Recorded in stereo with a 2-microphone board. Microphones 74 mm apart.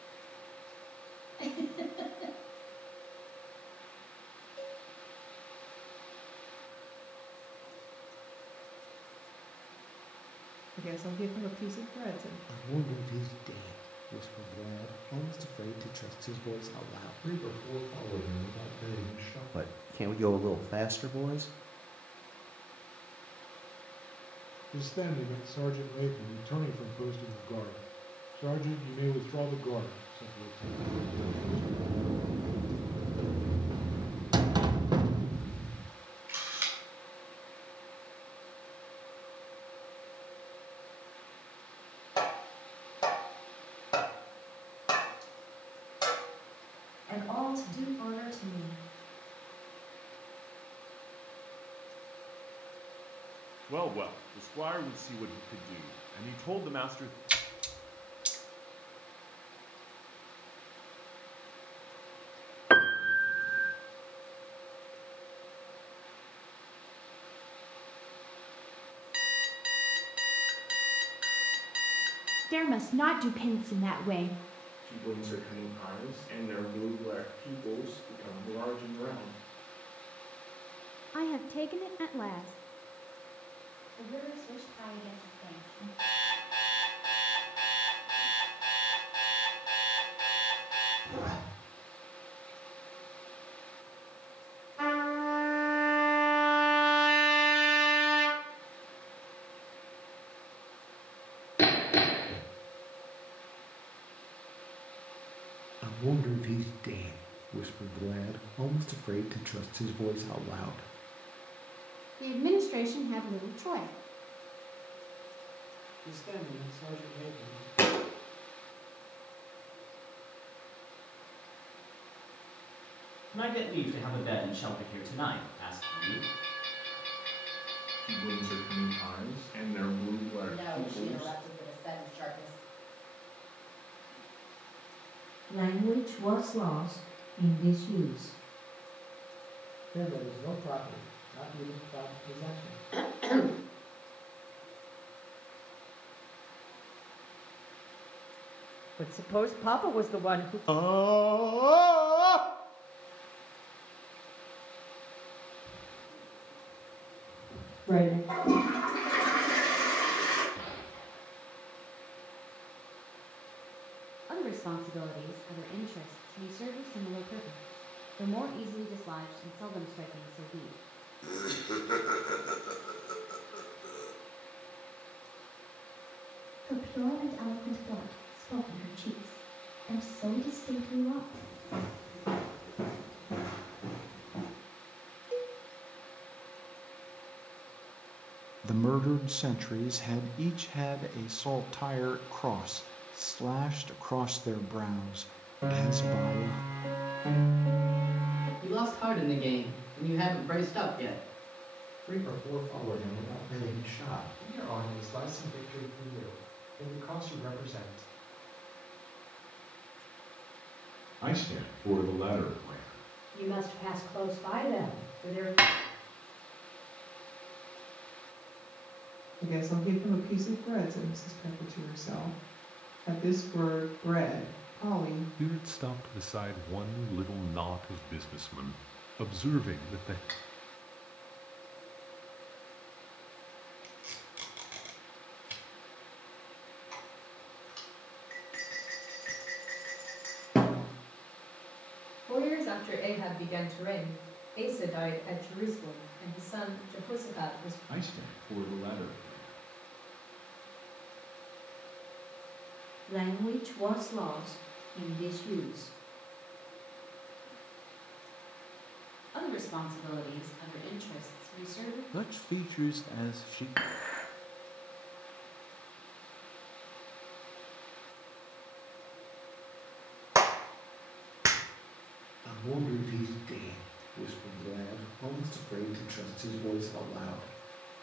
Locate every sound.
1.4 s a giggle: 65° left (ahead or behind), 2.5 m
4.6 s a cowbell: 75° left (ahead or behind), 3 m
10.8 s a woman speaking: 10° right (ahead or behind), 0.8 m
12.5 s a man speaking: 65° left (ahead or behind), 0.8 m
17.2 s a man speaking: 30° left (ahead or behind), 2 m
19.5 s a man speaking: 30° right (ahead or behind), 0.7 m
24.7 s a man speaking: 70° left (ahead or behind), 1.2 m
30.6 s a sliding door: 65° right (ahead or behind), 0.6 m
36.3 s a camera shutter: 30° right (ahead or behind), 2.5 m
42.2 s tapping: 60° left (ahead or behind), 1.5 m
47.1 s a woman speaking: 55° left (ahead or behind), 5 m
53.7 s a man speaking: 30° right (ahead or behind), 0.7 m
57.3 s a splash: 15° right (ahead or behind), 0.5 m
62.7 s a piano: 20° left (ahead or behind), 0.6 m
69.1 s an alarm clock: 15° right (ahead or behind), 1.2 m
72.5 s a woman speaking: 5° left (ahead or behind), 0.6 m
74.8 s a man speaking: 15° left (ahead or behind), 4 m
81.1 s a woman speaking: 25° left (ahead or behind), 0.6 m
84.0 s a woman speaking: 45° left (ahead or behind), 4.5 m
86.0 s an alarm clock: 60° left (ahead or behind), 5 m
91.0 s a zipper: 45° right (ahead or behind), 1.7 m
94.8 s a trumpet: 5° right (ahead or behind), 4.5 m
101.6 s hammering: 30° left (ahead or behind), 1.0 m
105.8 s a man speaking: 25° right (ahead or behind), 0.8 m
112.2 s a woman speaking: 45° right (ahead or behind), 1.3 m
116.0 s a man speaking: 5° left (ahead or behind), 2.5 m
117.8 s a thud: 30° left (ahead or behind), 1.4 m
123.3 s a man speaking: 80° left, 3.5 m
125.8 s a bell: 20° left (ahead or behind), 2.5 m
128.0 s a man speaking: 25° left (ahead or behind), 1.7 m
130.4 s a woman speaking: 20° left (ahead or behind), 3.5 m
135.5 s a woman speaking: 60° left (ahead or behind), 2 m
139.9 s a man speaking: 25° left (ahead or behind), 1.7 m
142.9 s a cough: 15° left (ahead or behind), 0.9 m
149.0 s a woman speaking: 30° left (ahead or behind), 0.7 m
150.7 s a scream: 75° left (ahead or behind), 0.6 m
155.7 s writing: 65° left (ahead or behind), 1.9 m
158.3 s a toilet flushing: 70° left (ahead or behind), 4 m
160.6 s a gunshot: 45° left (ahead or behind), 2.5 m
164.3 s a woman speaking: 15° right (ahead or behind), 1.0 m
171.2 s laughter: 70° left (ahead or behind), 1.1 m
176.7 s a woman speaking: centre (ahead or behind), 5.5 m
181.3 s footsteps: 30° left (ahead or behind), 5.5 m; by 184.5 s 60° left (ahead or behind), 4.5 m
185.3 s a cowbell: 20° right (ahead or behind), 0.7 m
188.6 s a man speaking: 10° right (ahead or behind), 0.5 m
195.6 s a piano: 40° right (ahead or behind), 1.5 m
198.6 s a man speaking: 15° left (ahead or behind), 3.5 m
202.1 s a man speaking: 25° left (ahead or behind), 3 m
204.4 s a man speaking: 15° right (ahead or behind), 3.5 m
211.2 s a man speaking: 70° right (ahead or behind), 1.8 m
213.3 s a woman speaking: 25° left (ahead or behind), 4 m
215.6 s dishes clattering: 25° right (ahead or behind), 0.7 m
219.4 s a woman speaking: 60° left (ahead or behind), 3.5 m
225.4 s a man speaking: 10° right (ahead or behind), 0.5 m
230.3 s cutlery clinking: 25° left (ahead or behind), 0.8 m
233.8 s tape being pulled: 25° right (ahead or behind), 1.4 m
236.9 s keys jangling: 10° left (ahead or behind), 3.5 m
238.3 s cutlery clinking: 25° left (ahead or behind), 1.7 m
240.6 s a thud: 5° left (ahead or behind), 2 m
242.3 s a woman speaking: 40° left (ahead or behind), 3.5 m
247.9 s a man speaking: 70° right (ahead or behind), 1.5 m
253.1 s a woman speaking: 5° left (ahead or behind), 2.5 m
259.3 s a woman speaking: 80° left, 2.5 m
262.1 s a man speaking: 70° left (ahead or behind), 0.6 m
263.8 s dishes clattering: 15° left (ahead or behind), 1.5 m
270.4 s a clap: 40° right (ahead or behind), 0.7 m
272.4 s a man speaking: 20° left (ahead or behind), 4.5 m